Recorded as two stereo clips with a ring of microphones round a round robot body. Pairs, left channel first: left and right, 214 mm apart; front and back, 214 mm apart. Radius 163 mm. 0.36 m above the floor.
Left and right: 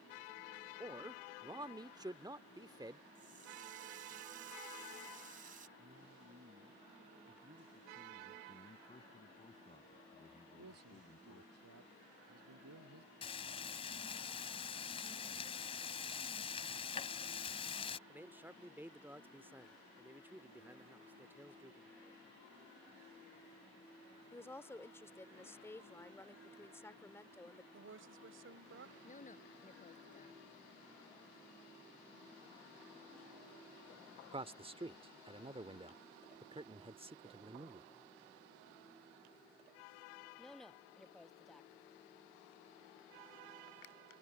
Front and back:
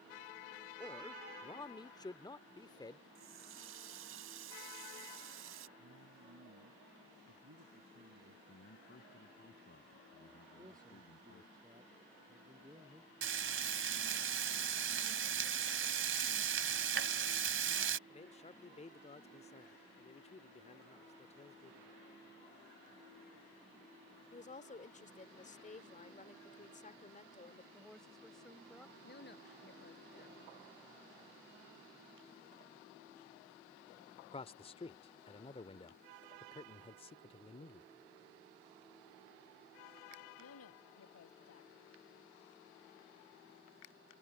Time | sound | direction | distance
0.8 | a man speaking | 45° right | ?
3.1 | a running tap | 150° right | ?
5.8 | a man speaking | 150° right | ?
8.5 | a man speaking | 30° left | ?
10.6 | a man speaking | 100° right | ?
13.2 | frying | 160° left | ?
18.1 | a man speaking | 15° right | ?
24.3 | a woman speaking | 20° left | ?
27.7 | a woman speaking | 90° right | ?
29.0 | a woman speaking | 35° left | ?
34.3 | a man speaking | 45° right | ?
40.4 | a woman speaking | straight ahead | ?